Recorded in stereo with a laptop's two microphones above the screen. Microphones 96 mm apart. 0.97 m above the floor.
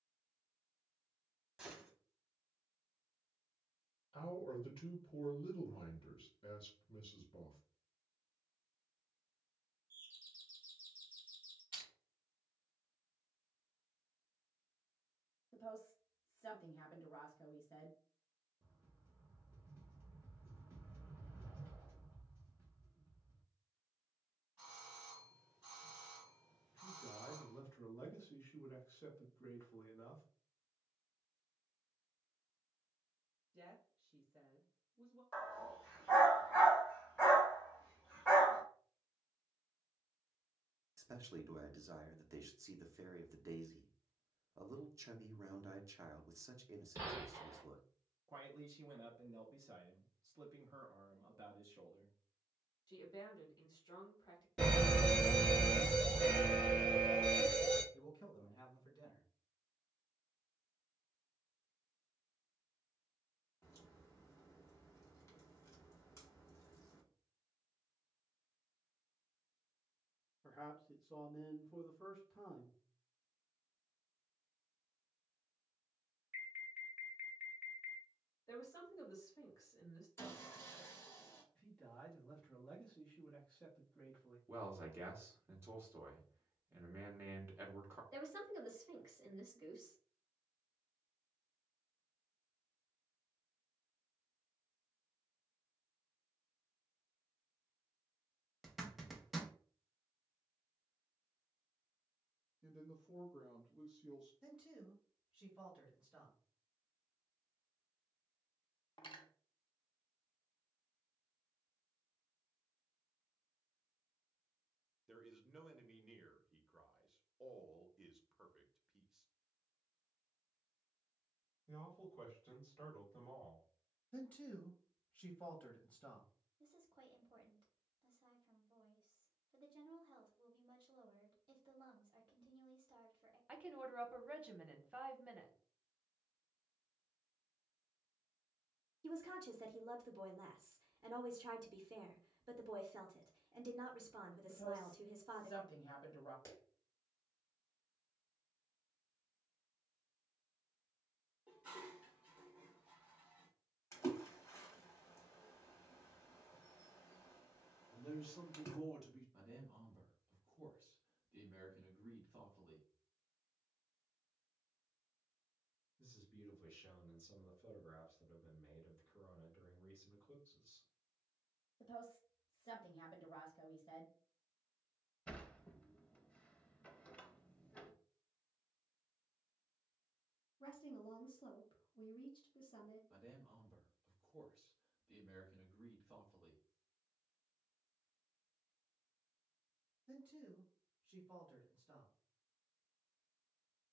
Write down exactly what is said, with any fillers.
"How are the two poor little minders?" asked Missus Buff. Suppose something happened to Roscoe, he said. If he died and left her a legacy, she would accept it gratefully enough. Death, she said, was what... Especially do I desire that they should see the Fairy of the Daisy, a little chubby, round-eyed child with such innocent, mischievous look. Quietly she went up and knelt beside him, slipping her arm about his shoulder. She abounded in strong practical... We will kill them and have them for dinner. Perhaps it saw men for the first time. There was something of the Sphinx in this. If he died and left her a legacy, she would accept it gratefully. Wells, I guess, and Tolstoy, and a man named Edward Car- There was something of the Sphinx in this goose. And in the foreground, Lucille's... Then, too, she faltered and stopped. There is no enemy near, he cries. All is perfect peace. The awful question startled them all. Then, too, she faltered and stopped. This is quite important, aside from voice. For the general health will be much lowered if the lungs are continually starved for air. I can order up a regimen in five minutes. He was conscious that he loved the boy less, and always tried to be fair, but the boy felt it, and did not respond with a Suppose smile to his father. Something happened to Rock. And there's something more to be... Madame Amber, of course, the American agreed thoughtfully. This is beautifully shown in some of the photographs that have been made of the corona during recent eclipses. Suppose something happened to Roscoe, he said. Resting along the slope, we reached the summit. Madame Amber, of course, the American agreed thoughtfully. Then, too, she faltered and stopped.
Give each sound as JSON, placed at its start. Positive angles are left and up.
{"t": 1.6, "sound": "a gunshot", "side_deg": -10, "distance_m": 1.0}
{"t": 4.1, "sound": "a man speaking", "side_deg": 70, "distance_m": 0.9}
{"t": 9.9, "sound": "a doorbell", "side_deg": -25, "distance_m": 1.2}
{"t": 11.7, "sound": "crushing", "side_deg": -50, "distance_m": 1.2}
{"t": 15.5, "sound": "a woman speaking", "side_deg": 30, "distance_m": 0.6}
{"t": 18.6, "sound": "a rattle", "side_deg": -30, "distance_m": 0.9}
{"t": 24.6, "sound": "a doorbell", "side_deg": -25, "distance_m": 1.7}
{"t": 26.7, "sound": "a man speaking", "side_deg": 30, "distance_m": 0.9}
{"t": 33.5, "sound": "a woman speaking", "side_deg": -15, "distance_m": 0.7}
{"t": 35.3, "sound": "a dog barking", "side_deg": 15, "distance_m": 1.2}
{"t": 41.0, "sound": "a man speaking", "side_deg": -35, "distance_m": 0.5}
{"t": 47.0, "sound": "a gunshot", "side_deg": -30, "distance_m": 1.1}
{"t": 48.3, "sound": "a man speaking", "side_deg": -35, "distance_m": 0.5}
{"t": 52.9, "sound": "a woman speaking", "side_deg": 45, "distance_m": 1.0}
{"t": 54.6, "sound": "a fire alarm", "side_deg": 5, "distance_m": 1.4}
{"t": 57.9, "sound": "a man speaking", "side_deg": 50, "distance_m": 1.2}
{"t": 63.6, "sound": "a crack", "side_deg": 30, "distance_m": 0.8}
{"t": 70.4, "sound": "a man speaking", "side_deg": 0, "distance_m": 0.7}
{"t": 76.3, "sound": "an alarm", "side_deg": -15, "distance_m": 0.7}
{"t": 78.5, "sound": "a woman speaking", "side_deg": 35, "distance_m": 1.1}
{"t": 80.2, "sound": "sawing", "side_deg": 30, "distance_m": 0.8}
{"t": 81.5, "sound": "a man speaking", "side_deg": 10, "distance_m": 0.9}
{"t": 84.5, "sound": "a man speaking", "side_deg": -25, "distance_m": 0.8}
{"t": 88.1, "sound": "a woman speaking", "side_deg": -40, "distance_m": 1.0}
{"t": 98.6, "sound": "a zipper", "side_deg": 0, "distance_m": 0.5}
{"t": 102.6, "sound": "a woman speaking", "side_deg": -5, "distance_m": 0.6}
{"t": 104.4, "sound": "a man speaking", "side_deg": -10, "distance_m": 1.3}
{"t": 109.0, "sound": "cutlery clinking", "side_deg": 60, "distance_m": 0.5}
{"t": 115.1, "sound": "a man speaking", "side_deg": -5, "distance_m": 0.6}
{"t": 121.7, "sound": "a man speaking", "side_deg": 20, "distance_m": 1.3}
{"t": 124.1, "sound": "a man speaking", "side_deg": 15, "distance_m": 0.7}
{"t": 126.6, "sound": "a woman speaking", "side_deg": -40, "distance_m": 0.9}
{"t": 133.5, "sound": "a woman speaking", "side_deg": -15, "distance_m": 0.7}
{"t": 139.0, "sound": "a woman speaking", "side_deg": -45, "distance_m": 0.6}
{"t": 144.5, "sound": "a woman speaking", "side_deg": 50, "distance_m": 1.1}
{"t": 146.4, "sound": "a clap", "side_deg": 25, "distance_m": 1.3}
{"t": 151.5, "sound": "dishes clattering", "side_deg": -15, "distance_m": 0.7}
{"t": 153.9, "sound": "a splash", "side_deg": 35, "distance_m": 0.9}
{"t": 157.9, "sound": "a man speaking", "side_deg": 0, "distance_m": 1.2}
{"t": 159.3, "sound": "a man speaking", "side_deg": -20, "distance_m": 0.9}
{"t": 166.0, "sound": "a man speaking", "side_deg": 15, "distance_m": 1.5}
{"t": 171.8, "sound": "a woman speaking", "side_deg": 55, "distance_m": 0.7}
{"t": 175.3, "sound": "a sliding door", "side_deg": 15, "distance_m": 0.5}
{"t": 180.6, "sound": "a woman speaking", "side_deg": 60, "distance_m": 0.7}
{"t": 183.1, "sound": "a man speaking", "side_deg": 0, "distance_m": 1.0}
{"t": 190.1, "sound": "a man speaking", "side_deg": -15, "distance_m": 1.0}